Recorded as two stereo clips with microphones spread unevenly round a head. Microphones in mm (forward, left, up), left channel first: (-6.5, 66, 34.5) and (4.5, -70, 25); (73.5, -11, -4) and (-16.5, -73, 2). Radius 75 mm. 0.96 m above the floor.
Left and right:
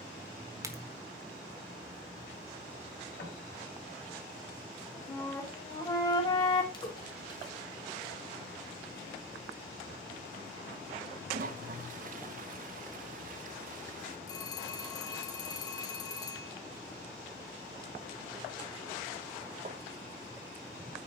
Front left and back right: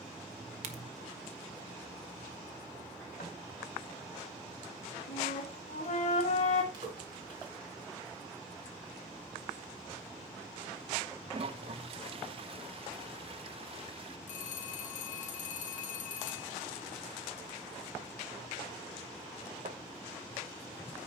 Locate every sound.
0.6 s a crack: 150° right, 1.5 m
3.2 s knocking: 75° left, 4 m
5.1 s a flute: 30° left, 2.5 m
6.7 s a splash: 155° left, 2 m
11.3 s a toilet flushing: 110° right, 0.7 m
14.3 s a phone ringing: 30° left, 1.4 m
19.6 s tapping: 120° right, 1.1 m